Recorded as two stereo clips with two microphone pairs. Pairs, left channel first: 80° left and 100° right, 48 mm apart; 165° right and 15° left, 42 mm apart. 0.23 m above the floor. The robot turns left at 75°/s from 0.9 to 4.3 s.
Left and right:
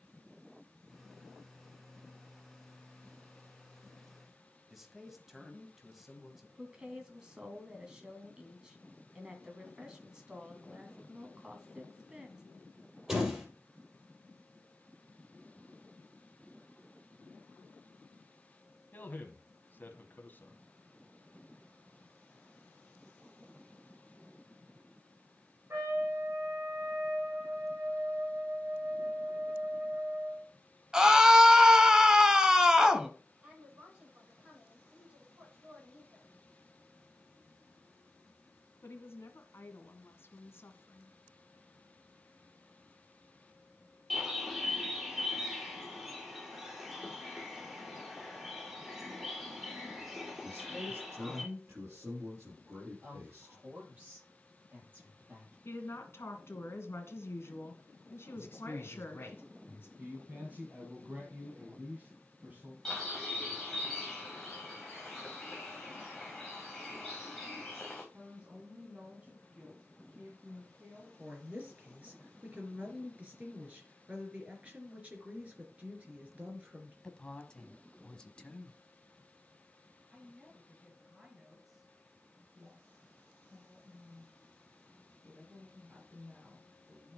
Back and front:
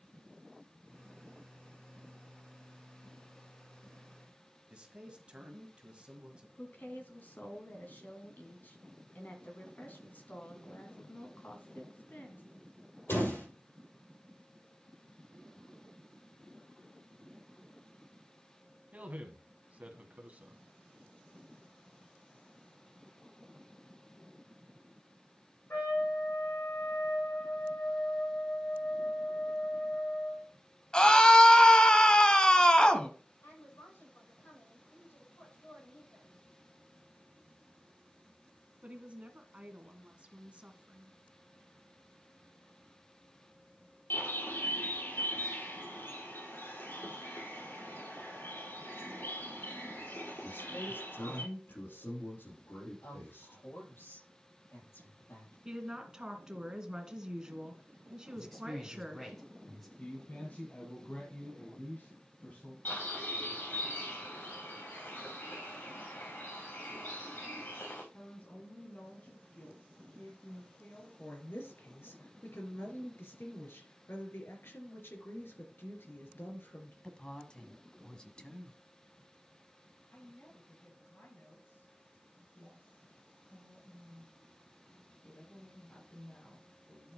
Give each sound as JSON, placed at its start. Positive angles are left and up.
{"t": 4.7, "sound": "a man speaking", "azimuth_deg": -20, "distance_m": 1.8}
{"t": 6.6, "sound": "a woman speaking", "azimuth_deg": -175, "distance_m": 2.5}
{"t": 13.1, "sound": "a door slam", "azimuth_deg": 180, "distance_m": 5.0}
{"t": 18.9, "sound": "a man speaking", "azimuth_deg": 45, "distance_m": 1.6}
{"t": 25.7, "sound": "a trumpet", "azimuth_deg": -135, "distance_m": 4.0}
{"t": 30.9, "sound": "a scream", "azimuth_deg": -160, "distance_m": 1.0}
{"t": 33.4, "sound": "a woman speaking", "azimuth_deg": -170, "distance_m": 8.5}
{"t": 38.8, "sound": "a woman speaking", "azimuth_deg": 70, "distance_m": 1.7}
{"t": 44.1, "sound": "a bird", "azimuth_deg": 175, "distance_m": 4.0}
{"t": 50.4, "sound": "a man speaking", "azimuth_deg": -155, "distance_m": 5.5}
{"t": 53.0, "sound": "a woman speaking", "azimuth_deg": -155, "distance_m": 7.0}
{"t": 55.6, "sound": "a woman speaking", "azimuth_deg": 90, "distance_m": 2.5}
{"t": 58.4, "sound": "a man speaking", "azimuth_deg": 110, "distance_m": 2.0}
{"t": 60.0, "sound": "a man speaking", "azimuth_deg": -150, "distance_m": 2.0}
{"t": 62.9, "sound": "a bird", "azimuth_deg": 165, "distance_m": 3.5}
{"t": 68.1, "sound": "a woman speaking", "azimuth_deg": -165, "distance_m": 2.5}
{"t": 71.2, "sound": "a woman speaking", "azimuth_deg": -165, "distance_m": 3.5}
{"t": 77.0, "sound": "a woman speaking", "azimuth_deg": 140, "distance_m": 1.4}
{"t": 80.1, "sound": "a woman speaking", "azimuth_deg": 175, "distance_m": 4.5}
{"t": 82.5, "sound": "a woman speaking", "azimuth_deg": -160, "distance_m": 4.5}